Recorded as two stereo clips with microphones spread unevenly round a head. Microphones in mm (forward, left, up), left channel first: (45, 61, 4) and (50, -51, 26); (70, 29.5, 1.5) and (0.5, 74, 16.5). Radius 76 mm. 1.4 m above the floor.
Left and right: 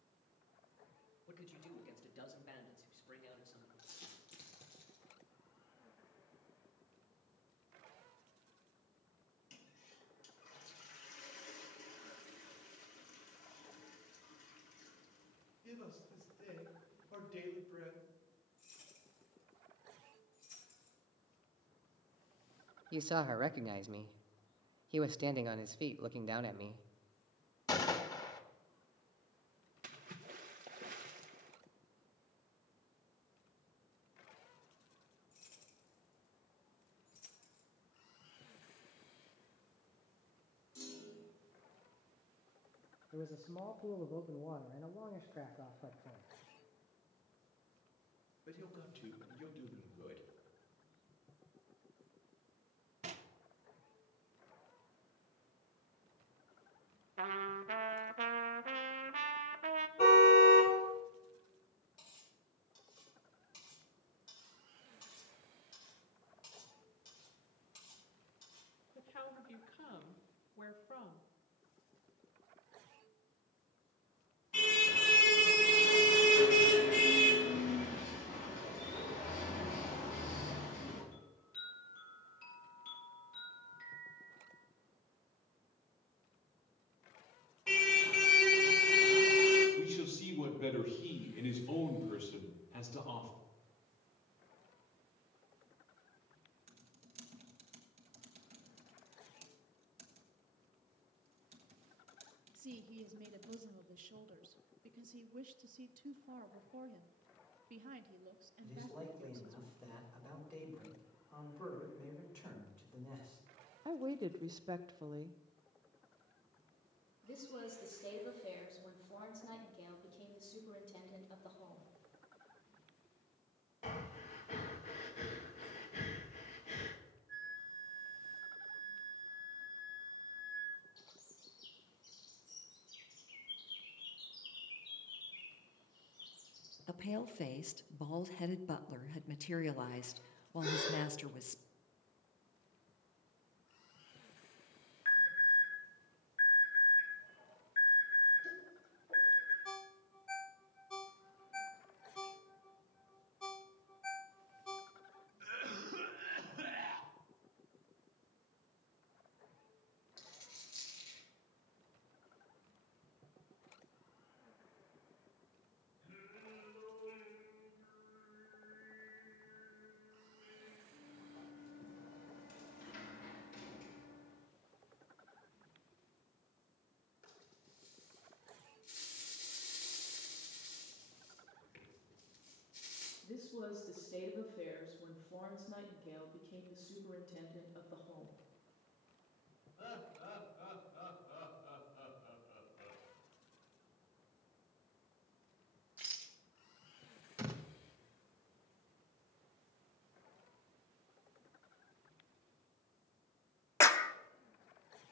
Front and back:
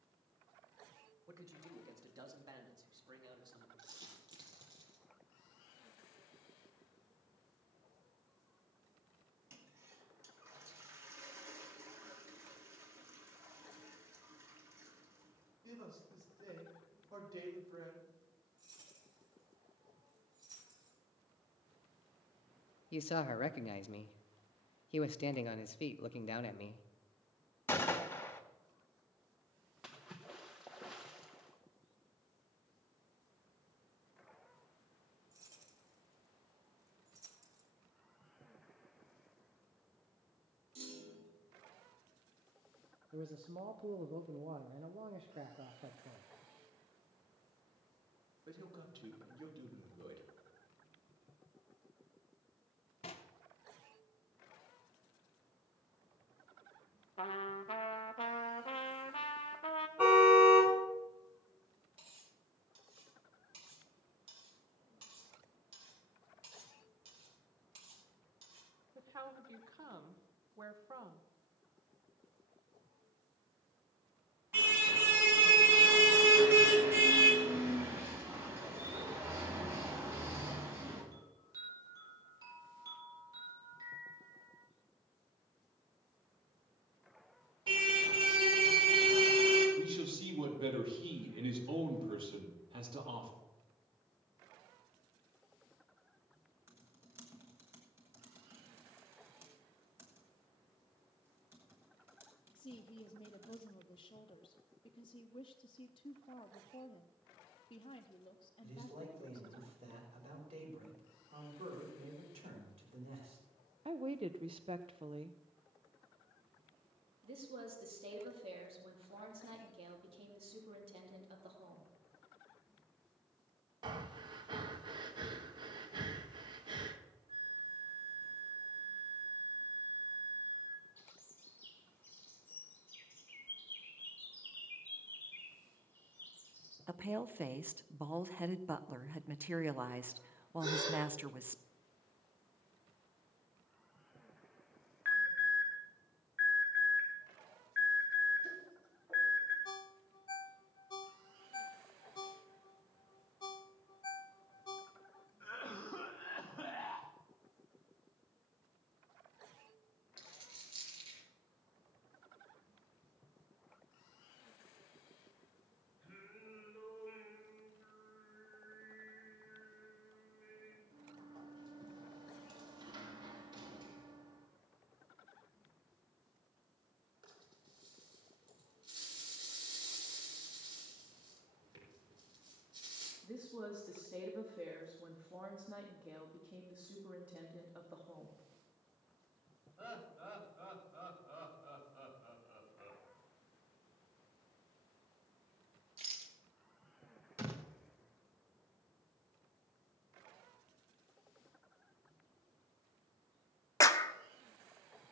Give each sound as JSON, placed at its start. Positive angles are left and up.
{"t": 1.3, "sound": "a man speaking", "azimuth_deg": 95, "distance_m": 2.0}
{"t": 3.8, "sound": "a dropped coin", "azimuth_deg": 115, "distance_m": 6.0}
{"t": 9.5, "sound": "a toilet flushing", "azimuth_deg": 90, "distance_m": 2.5}
{"t": 15.6, "sound": "a man speaking", "azimuth_deg": 105, "distance_m": 6.5}
{"t": 18.6, "sound": "keys jangling", "azimuth_deg": 110, "distance_m": 7.0}
{"t": 22.9, "sound": "a man speaking", "azimuth_deg": -40, "distance_m": 0.5}
{"t": 27.7, "sound": "a gunshot", "azimuth_deg": 30, "distance_m": 1.4}
{"t": 29.8, "sound": "a splash", "azimuth_deg": -130, "distance_m": 1.0}
{"t": 35.3, "sound": "keys jangling", "azimuth_deg": 105, "distance_m": 2.0}
{"t": 40.8, "sound": "a clunk", "azimuth_deg": 165, "distance_m": 3.5}
{"t": 43.1, "sound": "a man speaking", "azimuth_deg": 155, "distance_m": 0.8}
{"t": 48.5, "sound": "a man speaking", "azimuth_deg": 115, "distance_m": 3.5}
{"t": 53.0, "sound": "knocking", "azimuth_deg": -70, "distance_m": 0.8}
{"t": 57.2, "sound": "a trumpet", "azimuth_deg": -90, "distance_m": 0.7}
{"t": 60.0, "sound": "a car horn", "azimuth_deg": 75, "distance_m": 7.5}
{"t": 62.0, "sound": "cutlery clinking", "azimuth_deg": 155, "distance_m": 4.5}
{"t": 69.0, "sound": "a woman speaking", "azimuth_deg": 100, "distance_m": 1.6}
{"t": 74.5, "sound": "a car horn", "azimuth_deg": 85, "distance_m": 7.5}
{"t": 81.1, "sound": "a chime", "azimuth_deg": 105, "distance_m": 7.0}
{"t": 87.7, "sound": "a car horn", "azimuth_deg": -175, "distance_m": 2.0}
{"t": 89.8, "sound": "a man speaking", "azimuth_deg": 130, "distance_m": 3.5}
{"t": 96.7, "sound": "typing on a keyboard", "azimuth_deg": -135, "distance_m": 1.2}
{"t": 102.5, "sound": "a woman speaking", "azimuth_deg": -85, "distance_m": 0.8}
{"t": 108.6, "sound": "a man speaking", "azimuth_deg": 165, "distance_m": 4.0}
{"t": 113.8, "sound": "a woman speaking", "azimuth_deg": -155, "distance_m": 0.5}
{"t": 117.2, "sound": "a woman speaking", "azimuth_deg": 150, "distance_m": 3.0}
{"t": 123.8, "sound": "breathing", "azimuth_deg": 145, "distance_m": 0.9}
{"t": 127.3, "sound": "a flute", "azimuth_deg": 180, "distance_m": 3.0}
{"t": 131.0, "sound": "a bird", "azimuth_deg": 40, "distance_m": 2.5}
{"t": 136.9, "sound": "a woman speaking", "azimuth_deg": 80, "distance_m": 0.6}
{"t": 140.6, "sound": "a gasp", "azimuth_deg": 115, "distance_m": 6.5}
{"t": 145.1, "sound": "an alarm", "azimuth_deg": 80, "distance_m": 6.5}
{"t": 149.7, "sound": "a ringtone", "azimuth_deg": 0, "distance_m": 0.7}
{"t": 155.4, "sound": "a cough", "azimuth_deg": -110, "distance_m": 1.2}
{"t": 160.2, "sound": "a dropped coin", "azimuth_deg": 165, "distance_m": 3.5}
{"t": 166.0, "sound": "singing", "azimuth_deg": 70, "distance_m": 8.0}
{"t": 170.9, "sound": "a sliding door", "azimuth_deg": 120, "distance_m": 2.0}
{"t": 177.2, "sound": "a rattle", "azimuth_deg": 120, "distance_m": 6.5}
{"t": 183.2, "sound": "a woman speaking", "azimuth_deg": 75, "distance_m": 2.5}
{"t": 189.8, "sound": "laughter", "azimuth_deg": 75, "distance_m": 6.5}
{"t": 196.0, "sound": "a rattle", "azimuth_deg": -165, "distance_m": 1.4}
{"t": 197.4, "sound": "a door slam", "azimuth_deg": -150, "distance_m": 0.8}
{"t": 203.8, "sound": "a clap", "azimuth_deg": 20, "distance_m": 0.9}